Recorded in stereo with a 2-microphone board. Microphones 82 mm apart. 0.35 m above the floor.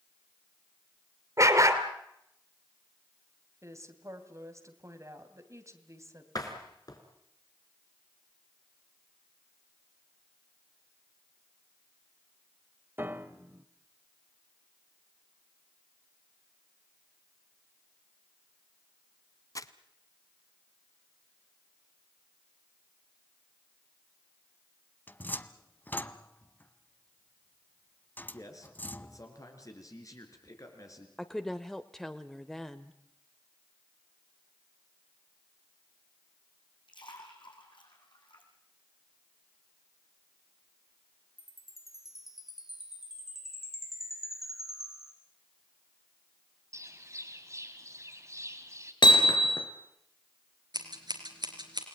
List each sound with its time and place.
1.4 s a dog barking: 40° right (ahead or behind), 2.5 m
3.6 s a woman speaking: 40° right (ahead or behind), 2.5 m
6.3 s a door slam: 45° left (ahead or behind), 4 m
13.0 s a piano: 25° right (ahead or behind), 1.1 m
19.6 s crumpling: 45° left (ahead or behind), 0.9 m
25.1 s a cupboard door: 20° left (ahead or behind), 0.9 m
28.3 s a man speaking: 45° left (ahead or behind), 4.5 m
31.2 s a woman speaking: 5° left (ahead or behind), 0.9 m
36.9 s a splash: 70° left (ahead or behind), 5 m
41.4 s a chime: 5° right (ahead or behind), 4 m
46.7 s a bird: 35° right (ahead or behind), 3 m
49.0 s hammering: 70° left (ahead or behind), 2.5 m
50.7 s scissors: 60° right (ahead or behind), 3.5 m